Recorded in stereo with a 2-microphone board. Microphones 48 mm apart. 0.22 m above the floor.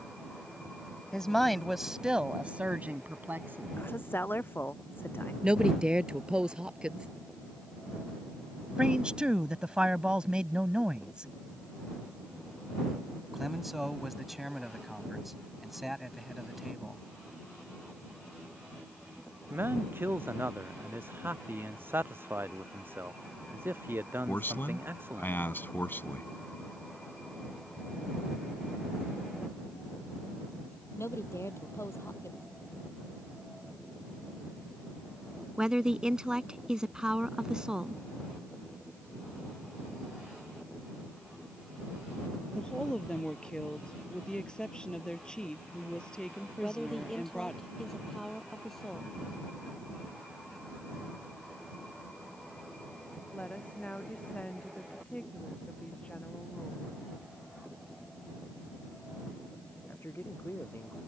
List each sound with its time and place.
1.1 s a woman speaking: 15° left (ahead or behind); by 3.7 s 50° right (ahead or behind)
3.8 s a woman speaking: 50° left (ahead or behind)
5.4 s a woman speaking: 20° right (ahead or behind)
8.8 s a man speaking: 20° right (ahead or behind)
13.3 s a man speaking: 5° right (ahead or behind)
19.5 s a man speaking: 50° right (ahead or behind)
24.3 s a man speaking: 50° left (ahead or behind)
31.0 s a woman speaking: 75° left (ahead or behind)
35.6 s a woman speaking: 15° right (ahead or behind)
42.5 s a woman speaking: 15° left (ahead or behind)
46.6 s a woman speaking: 10° left (ahead or behind)
53.3 s a woman speaking: 25° left (ahead or behind)
59.9 s a man speaking: 60° left (ahead or behind)